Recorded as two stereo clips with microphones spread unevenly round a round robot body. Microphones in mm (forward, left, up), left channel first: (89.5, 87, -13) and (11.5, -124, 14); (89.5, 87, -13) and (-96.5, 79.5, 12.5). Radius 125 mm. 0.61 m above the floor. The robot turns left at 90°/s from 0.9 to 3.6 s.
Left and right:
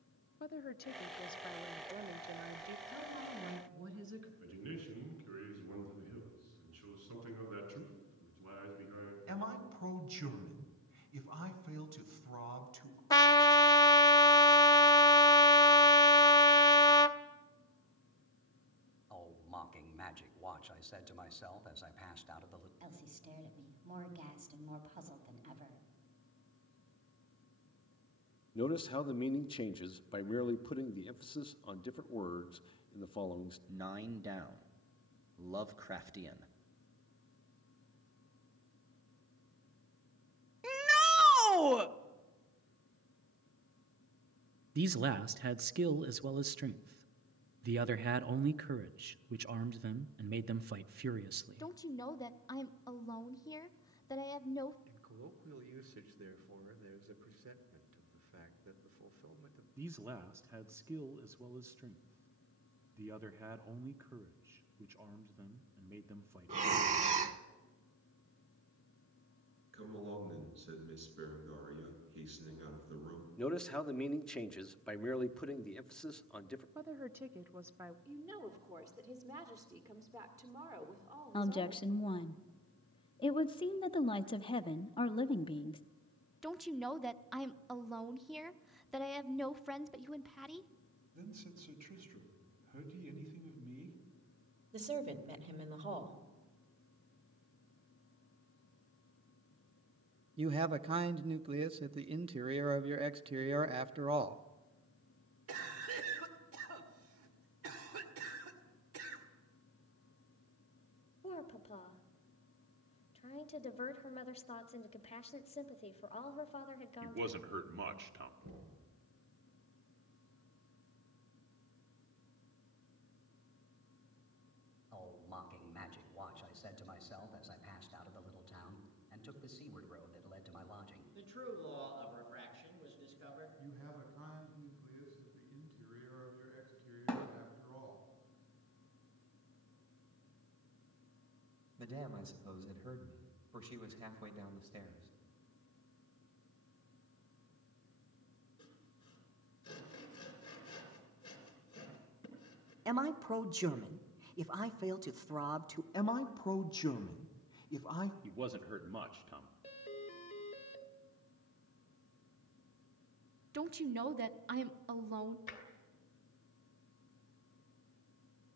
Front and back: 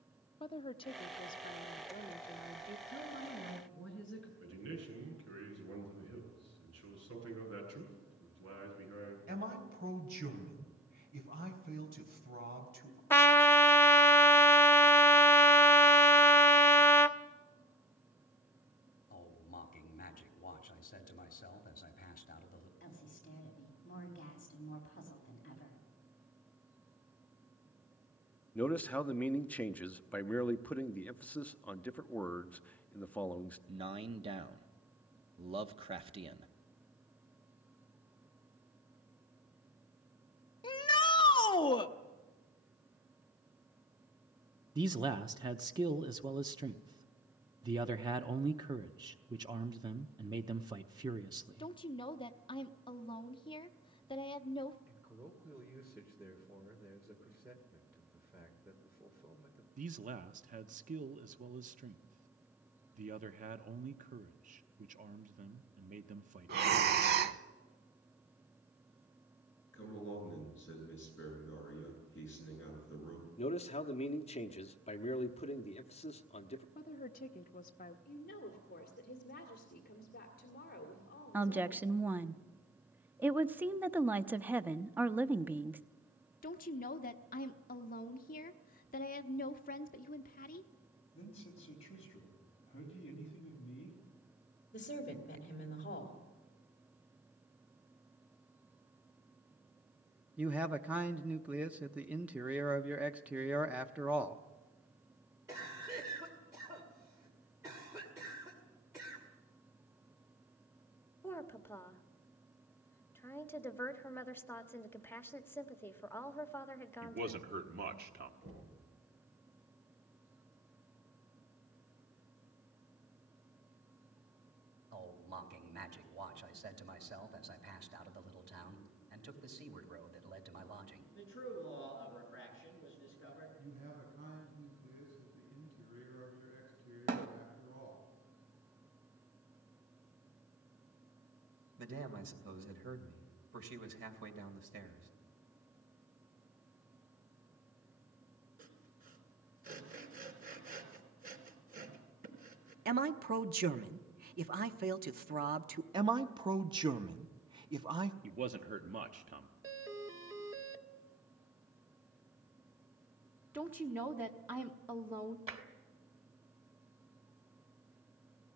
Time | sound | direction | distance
0.4 | a woman speaking | 50° left | 0.8 m
2.9 | a woman speaking | 20° right | 5.5 m
4.4 | a man speaking | 145° right | 9 m
9.3 | a man speaking | 120° right | 3.5 m
13.1 | a trumpet | 40° left | 0.9 m
19.1 | a man speaking | 10° right | 1.8 m
22.8 | a woman speaking | 55° right | 3 m
28.6 | a man speaking | 60° left | 0.7 m
33.7 | a man speaking | straight behind | 0.7 m
40.6 | a shout | 15° right | 0.7 m
44.8 | a man speaking | 110° right | 0.6 m
51.6 | a woman speaking | 20° left | 0.8 m
54.9 | a man speaking | 95° right | 2.5 m
59.8 | a man speaking | 170° left | 0.7 m
66.5 | breathing | 165° right | 0.8 m
69.7 | a man speaking | 75° right | 8 m
73.4 | a man speaking | 10° right | 1.0 m
76.8 | a woman speaking | 25° right | 0.8 m
78.0 | a woman speaking | 35° right | 1.8 m
81.3 | a woman speaking | 100° left | 0.7 m
86.4 | a woman speaking | 15° right | 0.9 m
91.1 | a man speaking | 60° right | 4 m
94.7 | a woman speaking | 50° right | 2.5 m
100.4 | a man speaking | 85° right | 0.6 m
105.5 | a cough | 95° right | 2 m
111.2 | a woman speaking | 60° left | 1.2 m
117.0 | a man speaking | 145° right | 1.5 m
118.4 | knocking | 135° right | 8 m
124.9 | a man speaking | 155° left | 3.5 m
131.2 | a man speaking | 75° right | 6.5 m
133.6 | a man speaking | 130° right | 4.5 m
137.1 | a thud | 155° left | 2 m
141.8 | a man speaking | 175° left | 3 m
148.6 | sawing | 145° left | 4 m
152.8 | a man speaking | 175° left | 0.9 m
155.9 | a man speaking | 120° left | 0.8 m
158.2 | a man speaking | straight behind | 0.8 m
159.6 | a doorbell | 110° left | 1.4 m
163.5 | a woman speaking | 90° right | 1.0 m
165.5 | tapping | 125° left | 2.5 m